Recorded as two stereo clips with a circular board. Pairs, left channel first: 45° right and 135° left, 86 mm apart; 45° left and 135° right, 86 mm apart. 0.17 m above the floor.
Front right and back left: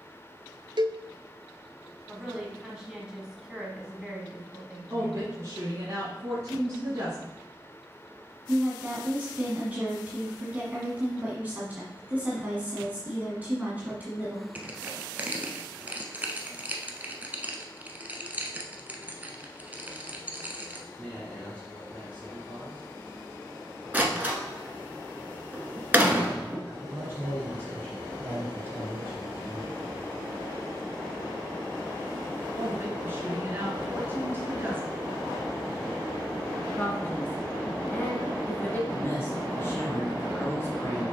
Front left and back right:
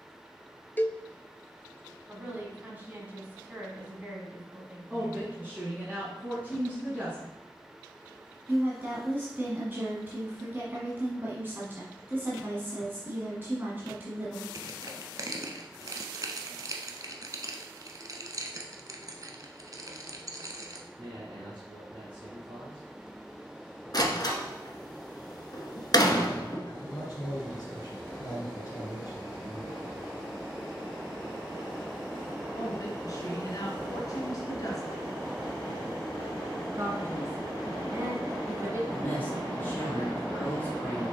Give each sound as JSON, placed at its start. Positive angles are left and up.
{"t": 0.8, "sound": "a cowbell", "azimuth_deg": 115, "distance_m": 0.6}
{"t": 2.1, "sound": "a woman speaking", "azimuth_deg": -155, "distance_m": 1.6}
{"t": 4.9, "sound": "a woman speaking", "azimuth_deg": 165, "distance_m": 2.0}
{"t": 8.5, "sound": "a woman speaking", "azimuth_deg": -175, "distance_m": 1.2}
{"t": 14.6, "sound": "crushing", "azimuth_deg": -160, "distance_m": 0.8}
{"t": 21.0, "sound": "a man speaking", "azimuth_deg": -130, "distance_m": 3.5}
{"t": 23.9, "sound": "a door slam", "azimuth_deg": 65, "distance_m": 1.3}
{"t": 26.7, "sound": "a man speaking", "azimuth_deg": 75, "distance_m": 2.0}
{"t": 32.5, "sound": "a woman speaking", "azimuth_deg": 75, "distance_m": 2.0}
{"t": 36.8, "sound": "a man speaking", "azimuth_deg": -100, "distance_m": 1.8}
{"t": 38.9, "sound": "a man speaking", "azimuth_deg": -5, "distance_m": 1.9}